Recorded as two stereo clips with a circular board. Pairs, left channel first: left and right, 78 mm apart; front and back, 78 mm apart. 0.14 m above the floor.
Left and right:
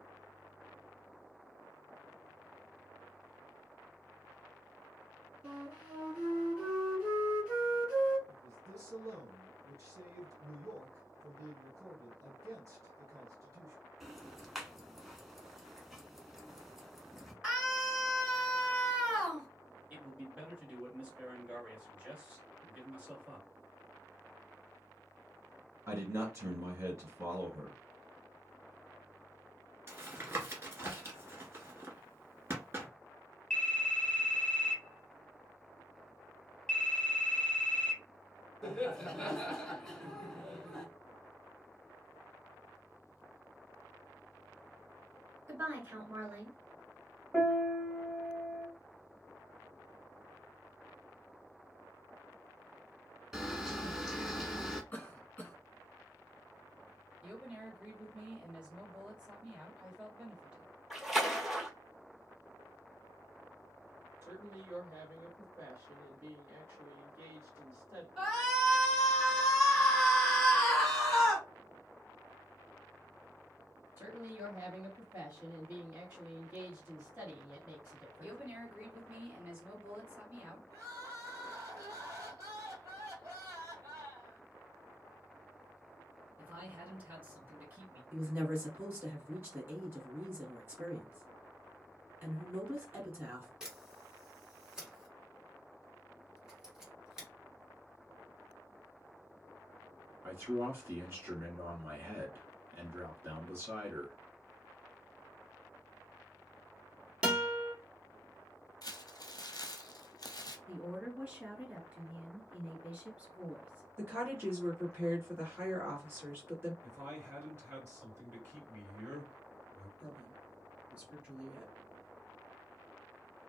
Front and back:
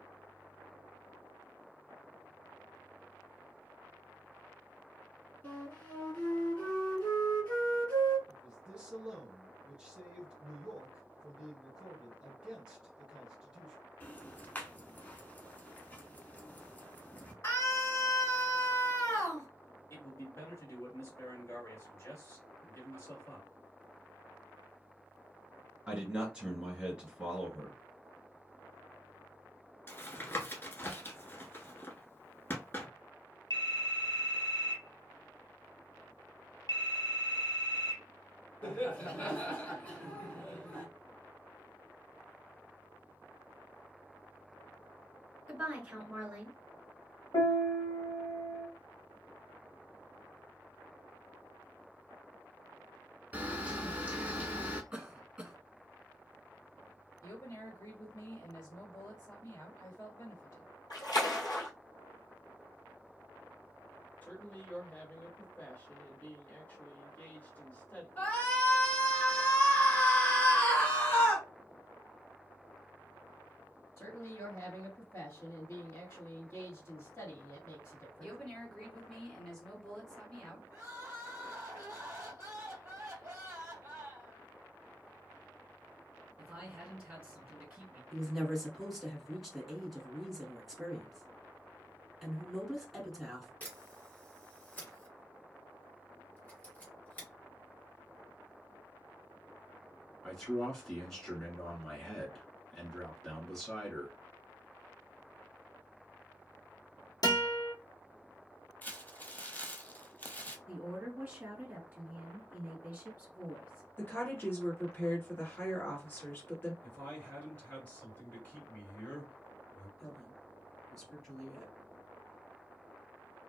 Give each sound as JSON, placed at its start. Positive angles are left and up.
{"t": 5.4, "sound": "a flute", "azimuth_deg": -35, "distance_m": 1.5}
{"t": 8.3, "sound": "a man speaking", "azimuth_deg": -105, "distance_m": 1.5}
{"t": 14.0, "sound": "ticking", "azimuth_deg": -5, "distance_m": 0.7}
{"t": 17.4, "sound": "a scream", "azimuth_deg": -15, "distance_m": 2.0}
{"t": 19.9, "sound": "a man speaking", "azimuth_deg": -25, "distance_m": 2.0}
{"t": 25.9, "sound": "a man speaking", "azimuth_deg": -110, "distance_m": 1.5}
{"t": 29.9, "sound": "tapping", "azimuth_deg": -50, "distance_m": 0.9}
{"t": 33.5, "sound": "a phone ringing", "azimuth_deg": 10, "distance_m": 1.6}
{"t": 38.6, "sound": "laughter", "azimuth_deg": 15, "distance_m": 1.0}
{"t": 45.5, "sound": "a woman speaking", "azimuth_deg": -120, "distance_m": 1.5}
{"t": 47.3, "sound": "a piano", "azimuth_deg": 0, "distance_m": 1.3}
{"t": 53.3, "sound": "a camera shutter", "azimuth_deg": -160, "distance_m": 0.7}
{"t": 54.9, "sound": "a cough", "azimuth_deg": 125, "distance_m": 1.5}
{"t": 57.2, "sound": "a woman speaking", "azimuth_deg": -15, "distance_m": 1.7}
{"t": 60.9, "sound": "a splash", "azimuth_deg": 0, "distance_m": 1.0}
{"t": 64.2, "sound": "a woman speaking", "azimuth_deg": -55, "distance_m": 1.9}
{"t": 68.2, "sound": "a shout", "azimuth_deg": -20, "distance_m": 1.8}
{"t": 74.0, "sound": "a woman speaking", "azimuth_deg": -40, "distance_m": 2.0}
{"t": 78.2, "sound": "a woman speaking", "azimuth_deg": -75, "distance_m": 1.7}
{"t": 80.7, "sound": "crying", "azimuth_deg": -125, "distance_m": 1.0}
{"t": 86.4, "sound": "a man speaking", "azimuth_deg": -120, "distance_m": 1.8}
{"t": 88.1, "sound": "a woman speaking", "azimuth_deg": -95, "distance_m": 1.5}
{"t": 93.6, "sound": "a camera shutter", "azimuth_deg": -20, "distance_m": 1.4}
{"t": 100.2, "sound": "a man speaking", "azimuth_deg": -80, "distance_m": 1.2}
{"t": 107.2, "sound": "a guitar", "azimuth_deg": -15, "distance_m": 1.3}
{"t": 108.8, "sound": "crumpling", "azimuth_deg": 65, "distance_m": 0.6}
{"t": 110.7, "sound": "a woman speaking", "azimuth_deg": -135, "distance_m": 1.3}
{"t": 114.0, "sound": "a woman speaking", "azimuth_deg": -45, "distance_m": 1.6}
{"t": 116.8, "sound": "a man speaking", "azimuth_deg": -50, "distance_m": 2.0}
{"t": 120.0, "sound": "a woman speaking", "azimuth_deg": -85, "distance_m": 1.3}